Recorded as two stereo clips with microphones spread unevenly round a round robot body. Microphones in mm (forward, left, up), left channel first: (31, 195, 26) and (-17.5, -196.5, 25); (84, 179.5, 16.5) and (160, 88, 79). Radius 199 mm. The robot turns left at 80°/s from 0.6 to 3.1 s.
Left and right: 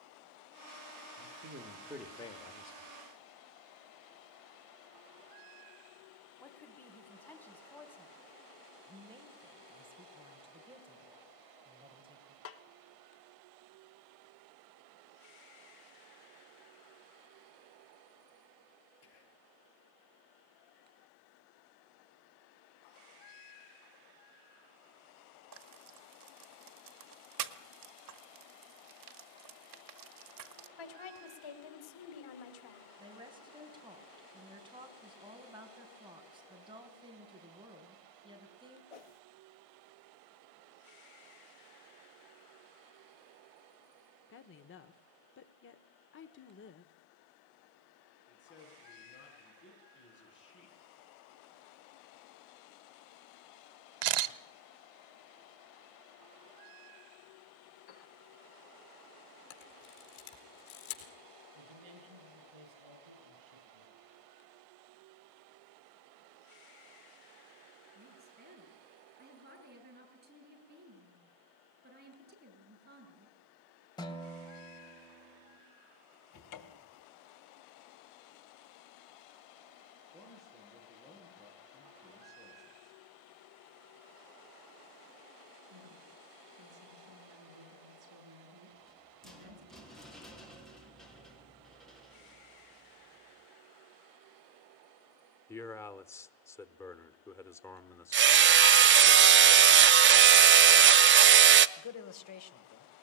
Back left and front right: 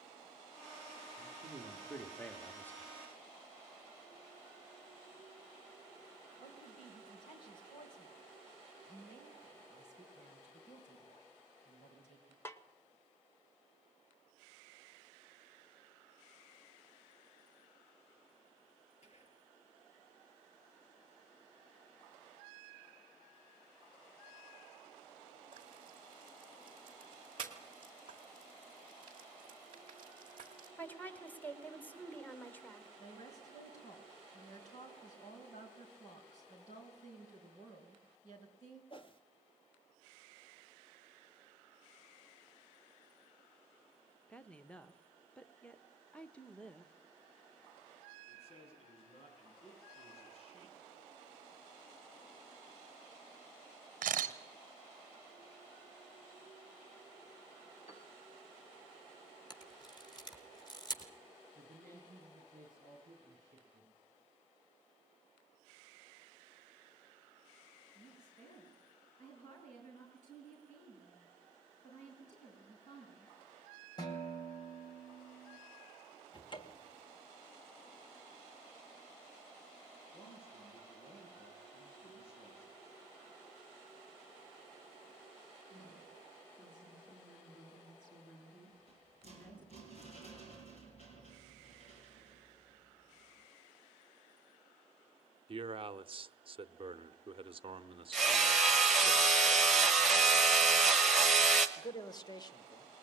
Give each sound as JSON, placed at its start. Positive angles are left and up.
{"t": 1.2, "sound": "a man speaking", "azimuth_deg": -120, "distance_m": 1.6}
{"t": 6.4, "sound": "a woman speaking", "azimuth_deg": 170, "distance_m": 2.5}
{"t": 8.9, "sound": "a woman speaking", "azimuth_deg": -175, "distance_m": 2.0}
{"t": 12.4, "sound": "a snare drum", "azimuth_deg": 120, "distance_m": 2.0}
{"t": 19.0, "sound": "whispering", "azimuth_deg": 135, "distance_m": 10.0}
{"t": 25.5, "sound": "frying", "azimuth_deg": -120, "distance_m": 1.7}
{"t": 30.8, "sound": "a woman speaking", "azimuth_deg": 70, "distance_m": 3.0}
{"t": 33.0, "sound": "a woman speaking", "azimuth_deg": -175, "distance_m": 3.5}
{"t": 38.9, "sound": "a whoosh", "azimuth_deg": 80, "distance_m": 1.8}
{"t": 44.3, "sound": "a woman speaking", "azimuth_deg": 120, "distance_m": 0.9}
{"t": 48.3, "sound": "a man speaking", "azimuth_deg": 145, "distance_m": 9.0}
{"t": 54.0, "sound": "a camera shutter", "azimuth_deg": -85, "distance_m": 1.3}
{"t": 57.9, "sound": "a piano", "azimuth_deg": 110, "distance_m": 7.5}
{"t": 59.5, "sound": "a camera shutter", "azimuth_deg": 75, "distance_m": 4.5}
{"t": 61.5, "sound": "a man speaking", "azimuth_deg": -110, "distance_m": 9.5}
{"t": 68.0, "sound": "a woman speaking", "azimuth_deg": -165, "distance_m": 6.5}
{"t": 74.0, "sound": "a guitar", "azimuth_deg": 160, "distance_m": 2.5}
{"t": 76.3, "sound": "a cupboard door", "azimuth_deg": 120, "distance_m": 2.5}
{"t": 80.1, "sound": "a man speaking", "azimuth_deg": 170, "distance_m": 9.0}
{"t": 85.7, "sound": "a woman speaking", "azimuth_deg": -140, "distance_m": 7.0}
{"t": 88.7, "sound": "a rattle", "azimuth_deg": 170, "distance_m": 4.0}
{"t": 95.5, "sound": "a man speaking", "azimuth_deg": 5, "distance_m": 1.1}
{"t": 98.1, "sound": "hammering", "azimuth_deg": -155, "distance_m": 0.7}
{"t": 101.8, "sound": "a man speaking", "azimuth_deg": 125, "distance_m": 2.0}